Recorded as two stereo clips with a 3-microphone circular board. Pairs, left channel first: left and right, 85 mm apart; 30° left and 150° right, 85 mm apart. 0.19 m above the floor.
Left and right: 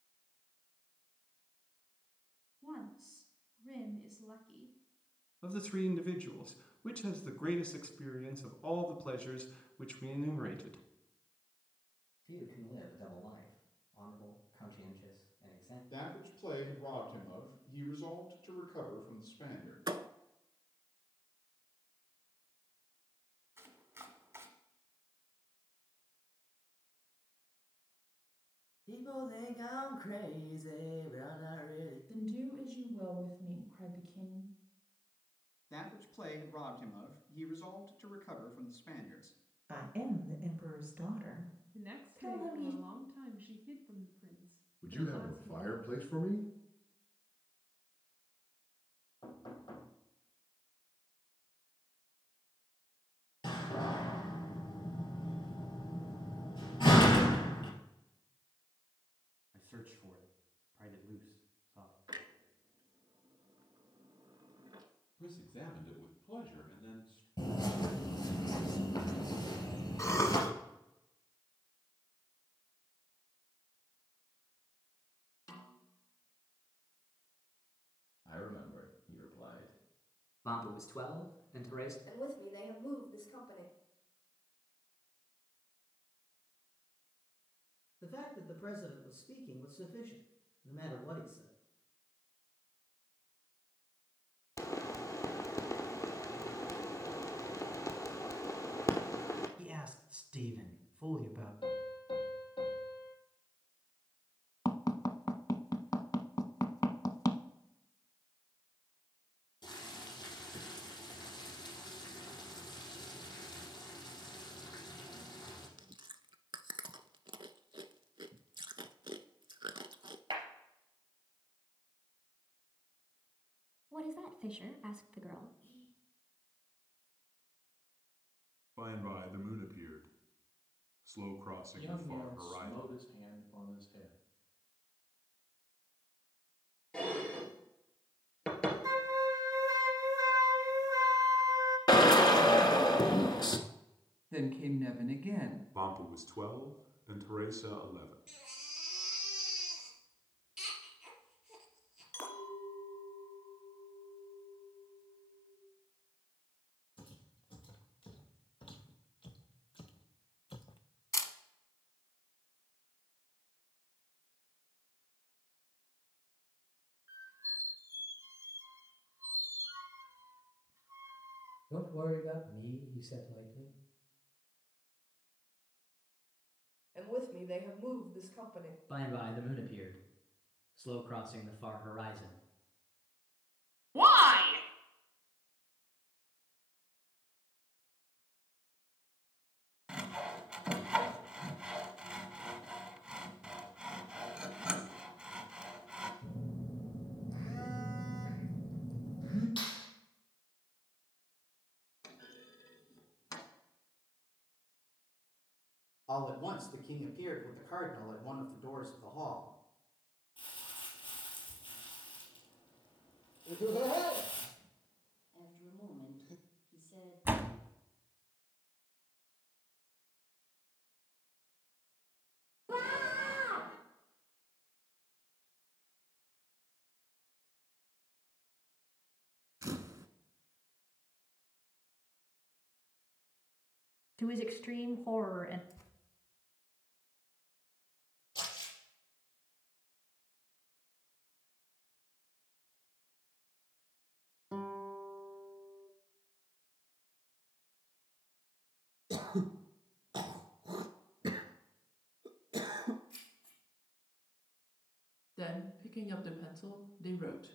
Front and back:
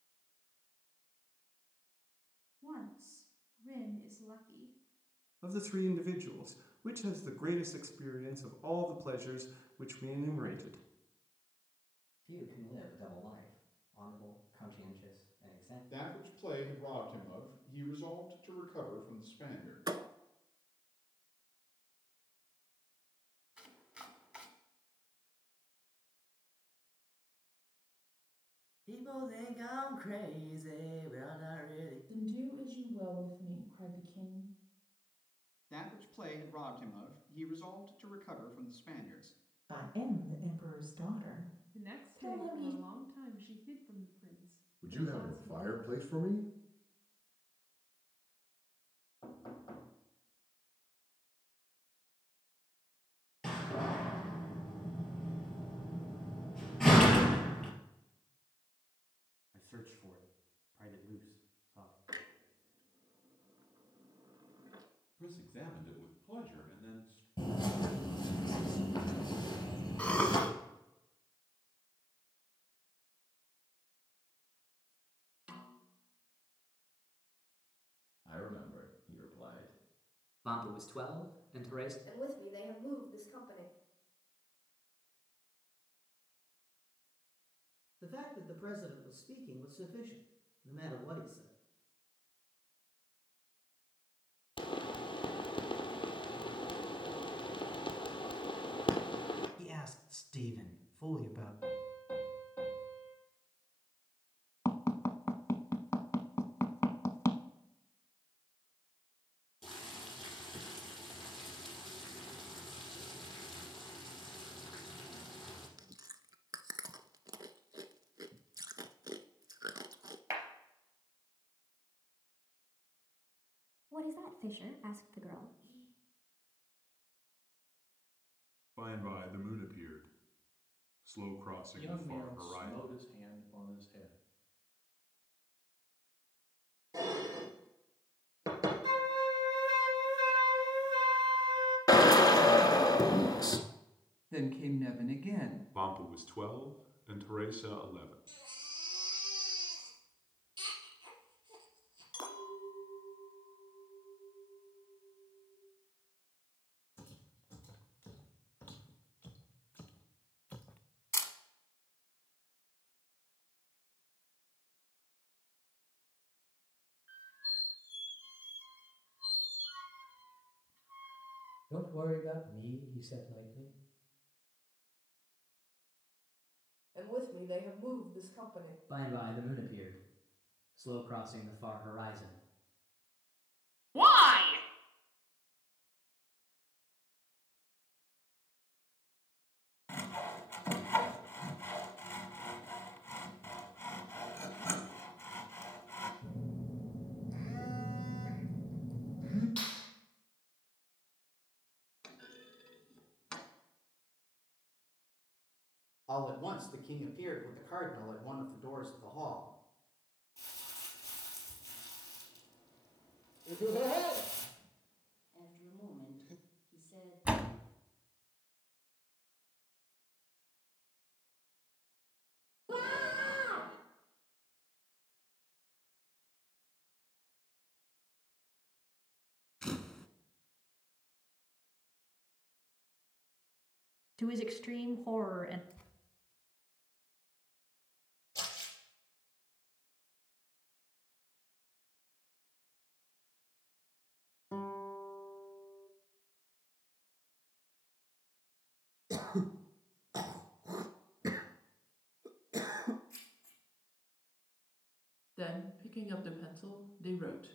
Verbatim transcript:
Of the three individuals, which has the greatest experience of all the pleasures which we enumerated? Few can live a double life, honorable, conscientious, and exempt. That which play had robbed him of, he resolved to recover from the Spaniard. People think I'm crazy, but I'm not really. Then do as you will with me, cried the king. That which play had robbed him of, he resolved to recover from the Spaniards. I am the emperor's daughter. The next day, for a long time, she hid from the prince. Would you have a fireplace for me? I searched for it, pried it loose, soft. Chris examined it with pleasure and then... I remember, he replied. Vampa was twelve, and Therese... And with me they have moved this company. The fact that the president was speaking was sufficient, no matter what he said. He asked Stephen fully about... What is that, Fisher? Asked the girl. By and by, the moon appeared, slow crossing the far horizon. Young man smote his hand upon his head. Then came Nevin again. Vampa was twelve, and Teresa eleven. Don't worry about me, he said lightly. And with me they have moved this company. By and by the moon appeared, slow crossing the far horizon. Why? All at once the king appeared with the cardinal at one of the doors of the hall. After a moment, he said, ah! To his extreme horror and Then, picking up the pencil, they wrote.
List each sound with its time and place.
2.6 s a woman speaking: 175° right, 1.4 m
5.4 s a man speaking: 165° left, 1.9 m
12.2 s a man speaking: 70° left, 4.5 m
15.9 s a man speaking: 80° left, 4 m
19.9 s a thud: 120° right, 0.6 m
23.6 s chopping: 80° right, 1.5 m
28.9 s singing: 125° left, 1.8 m
32.1 s a woman speaking: 175° right, 3.5 m
35.7 s a man speaking: 100° left, 1.8 m
39.7 s a woman speaking: 160° right, 3.5 m
41.7 s a woman speaking: 130° right, 1.2 m
44.8 s a man speaking: 155° left, 2.5 m
49.2 s knocking: 70° left, 4.5 m
53.4 s a door slam: 115° left, 3 m
59.5 s a man speaking: 135° right, 1.5 m
62.1 s a clunk: 115° right, 0.9 m
65.2 s a man speaking: 100° left, 3.5 m
67.4 s a bird: 65° left, 3.5 m
70.0 s a cough: 95° left, 1.6 m
75.5 s a snare drum: 135° left, 3 m
78.2 s a man speaking: 65° left, 3.5 m
80.5 s a man speaking: 125° left, 1.9 m
82.0 s a woman speaking: 70° left, 3 m
88.0 s a man speaking: 135° left, 2.5 m
94.6 s a pop: 40° left, 1.0 m
99.6 s a man speaking: 35° right, 1.4 m
101.6 s a piano: 95° left, 5 m
104.7 s tapping: 75° left, 0.5 m
109.6 s boiling: 115° left, 4 m
115.8 s chewing: 110° right, 0.5 m
120.3 s a clap: 100° right, 3 m
123.9 s a woman speaking: 160° right, 1.2 m
125.6 s whispering: 150° left, 2.5 m
128.8 s a man speaking: 115° right, 1.4 m
131.8 s a man speaking: 105° left, 3.5 m
136.9 s dishes clattering: 170° left, 2.5 m
138.8 s a flute: 130° right, 1.9 m
141.9 s a drill: 65° left, 1.0 m
144.3 s a woman speaking: 120° right, 1.0 m
145.8 s a man speaking: 90° right, 1.5 m
148.3 s a baby crying: 170° right, 3 m
152.1 s a clink: 40° left, 1.8 m
157.0 s footsteps: 90° left, 3 m; by 160.8 s 105° left, 0.6 m
161.1 s a camera shutter: 70° left, 0.9 m
167.1 s a squeak: 100° right, 1.1 m
171.7 s a man speaking: 75° left, 4 m
176.9 s a woman speaking: 170° right, 3.5 m
178.9 s a man speaking: 175° left, 2 m
183.9 s a shout: 115° right, 1.6 m
189.9 s sawing: 15° right, 1.2 m
196.2 s a phone buzzing: 70° left, 4 m
199.6 s a clap: 105° left, 4.5 m
202.0 s a clunk: 110° left, 1.4 m
206.1 s a man speaking: 80° left, 4 m
210.4 s crumpling: 85° left, 2.5 m
213.5 s laughter: 110° left, 3.5 m
215.3 s a woman speaking: 90° left, 5 m
217.2 s a door slam: 95° right, 0.7 m
222.7 s a scream: 155° right, 3.5 m
229.6 s a camera shutter: 50° right, 0.5 m
234.2 s a woman speaking: 125° left, 1.2 m
235.7 s tearing paper: 100° left, 1.1 m
238.3 s crumpling: 80° left, 5 m
244.5 s a guitar: 20° right, 0.8 m
249.1 s throat clearing: 105° right, 0.6 m
253.1 s keys jangling: 85° left, 5 m
255.4 s a woman speaking: 100° left, 2 m